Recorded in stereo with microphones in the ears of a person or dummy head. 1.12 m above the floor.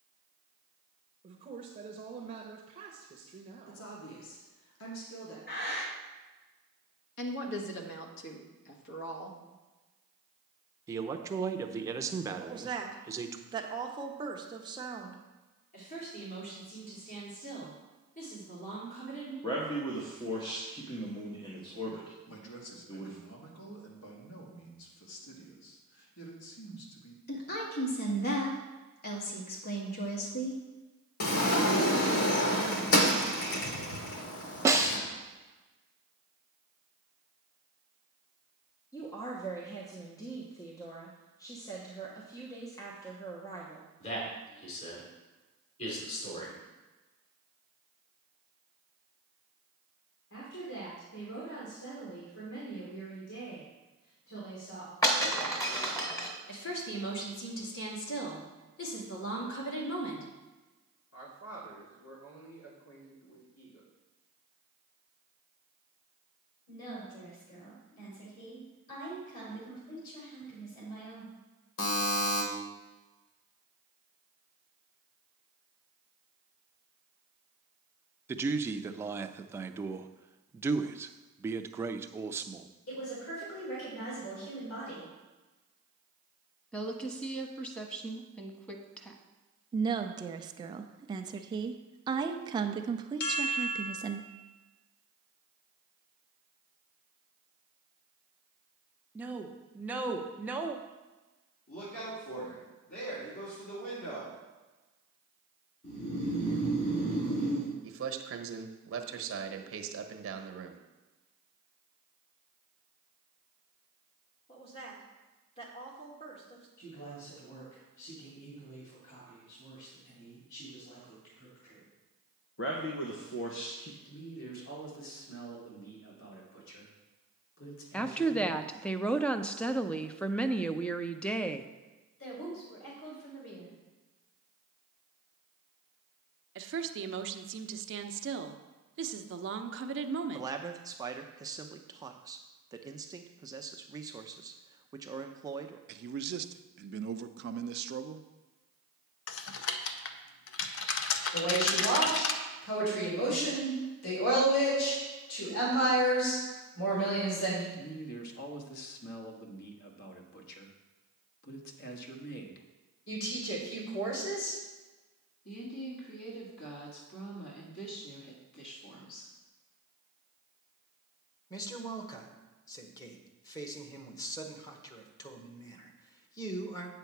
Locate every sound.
1.2 s a man speaking: 30° right (ahead or behind), 1.0 m
3.7 s a woman speaking: 80° left, 1.9 m
5.5 s breathing: 55° left (ahead or behind), 1.9 m
7.2 s a woman speaking: 60° left (ahead or behind), 1.7 m
10.9 s a man speaking: 20° right (ahead or behind), 0.7 m
12.4 s a woman speaking: 20° right (ahead or behind), 0.9 m
15.7 s a woman speaking: 45° left (ahead or behind), 2.5 m
19.4 s a man speaking: 25° left (ahead or behind), 1.3 m
22.3 s a man speaking: 75° left (ahead or behind), 2.5 m
27.3 s a woman speaking: 50° left (ahead or behind), 1.6 m
31.2 s a sliding door: 50° left (ahead or behind), 1.2 m
34.6 s a snare drum: 15° right (ahead or behind), 0.7 m
38.9 s a woman speaking: 15° left (ahead or behind), 1.0 m
44.0 s a man speaking: 40° left (ahead or behind), 4 m
50.3 s a woman speaking: 70° left (ahead or behind), 2.5 m
55.0 s breaking glass: 20° left (ahead or behind), 1.7 m
56.5 s a woman speaking: 70° left (ahead or behind), 2.5 m
61.1 s a man speaking: 75° left (ahead or behind), 3.5 m
66.7 s a woman speaking: 50° left (ahead or behind), 4.5 m
71.8 s a buzzer: 75° left (ahead or behind), 2.0 m
78.3 s a man speaking: 15° right (ahead or behind), 0.6 m
82.9 s a woman speaking: 75° left (ahead or behind), 5 m
86.7 s a woman speaking: 5° left (ahead or behind), 1.2 m
89.7 s a woman speaking: 25° right (ahead or behind), 0.6 m
93.2 s a chime: 60° left (ahead or behind), 1.2 m
99.2 s a woman speaking: 5° right (ahead or behind), 0.8 m
101.7 s a man speaking: 50° left (ahead or behind), 2.5 m
105.8 s snoring: 40° left (ahead or behind), 3 m
107.8 s a man speaking: 70° right (ahead or behind), 1.2 m
114.5 s a woman speaking: 30° left (ahead or behind), 2.0 m
116.8 s a man speaking: 40° left (ahead or behind), 3 m
122.6 s a man speaking: 60° left (ahead or behind), 1.0 m
124.0 s a man speaking: 70° left (ahead or behind), 3 m
127.9 s a woman speaking: 5° left (ahead or behind), 0.5 m
132.2 s a woman speaking: 75° left (ahead or behind), 5 m
136.6 s a woman speaking: 65° right (ahead or behind), 0.8 m
140.3 s a man speaking: 20° right (ahead or behind), 0.7 m
145.9 s a man speaking: 55° right (ahead or behind), 0.6 m
149.3 s typing on a keyboard: 70° left (ahead or behind), 0.6 m
151.3 s a woman speaking: 75° left (ahead or behind), 4.5 m
157.7 s a man speaking: 55° left (ahead or behind), 1.4 m
163.1 s a woman speaking: 80° left, 3.5 m
165.4 s a woman speaking: 55° left (ahead or behind), 1.8 m
171.5 s a man speaking: 15° left (ahead or behind), 1.2 m